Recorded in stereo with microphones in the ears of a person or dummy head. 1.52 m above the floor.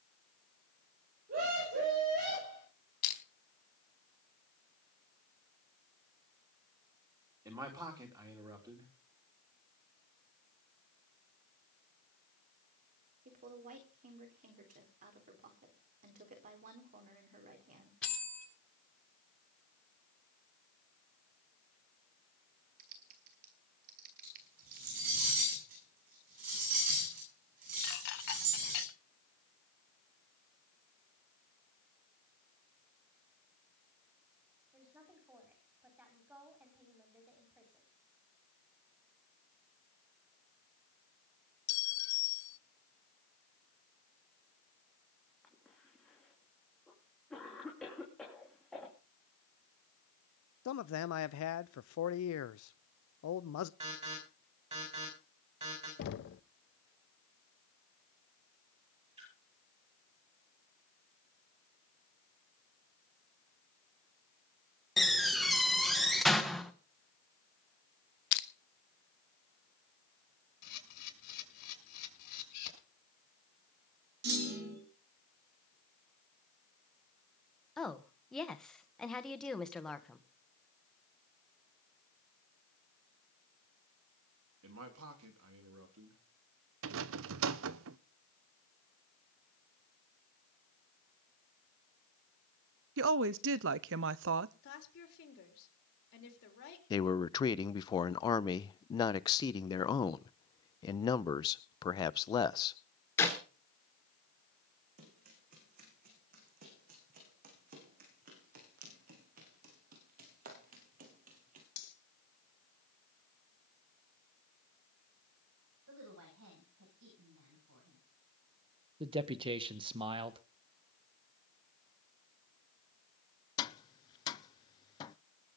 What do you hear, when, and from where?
1.3 s a scream: 45° right (ahead or behind), 8 m
3.0 s crushing: 50° left (ahead or behind), 4 m
7.5 s a man speaking: 15° right (ahead or behind), 3.5 m
13.2 s a woman speaking: 40° right (ahead or behind), 3.5 m
18.0 s a bell: 5° left (ahead or behind), 8 m
22.8 s typing on a keyboard: 35° right (ahead or behind), 1.3 m
24.2 s cutlery clinking: 40° right (ahead or behind), 8 m
27.8 s dishes clattering: 50° left (ahead or behind), 1.3 m
34.7 s a woman speaking: 10° right (ahead or behind), 4 m
41.7 s a clink: 60° left (ahead or behind), 1.6 m
45.4 s a cough: centre (ahead or behind), 3 m
50.6 s a man speaking: 75° left (ahead or behind), 0.6 m
53.8 s an alarm: 30° right (ahead or behind), 7 m
56.0 s knocking: 60° left (ahead or behind), 1.0 m
59.2 s a splash: 30° right (ahead or behind), 6.5 m
65.0 s a door slam: centre (ahead or behind), 1.2 m
68.3 s crushing: 50° left (ahead or behind), 1.0 m
70.6 s a camera shutter: 50° left (ahead or behind), 6.5 m
74.2 s a clunk: 60° right (ahead or behind), 5.5 m
77.8 s a woman speaking: 5° left (ahead or behind), 1.5 m
84.6 s a man speaking: 80° right, 3 m
86.8 s a rattle: 80° right, 0.7 m
93.0 s a woman speaking: 55° right (ahead or behind), 0.6 m
94.6 s a woman speaking: 60° left (ahead or behind), 4 m
96.9 s a man speaking: 20° left (ahead or behind), 0.6 m
103.2 s a clap: 15° left (ahead or behind), 3.5 m
105.0 s running footsteps: 45° right (ahead or behind), 6 m; by 111.7 s 40° right (ahead or behind), 3 m
111.8 s cutlery clinking: 50° left (ahead or behind), 6.5 m
115.9 s a woman speaking: 70° right (ahead or behind), 8 m
119.0 s a man speaking: 30° right (ahead or behind), 1.2 m
123.6 s tapping: 25° left (ahead or behind), 0.5 m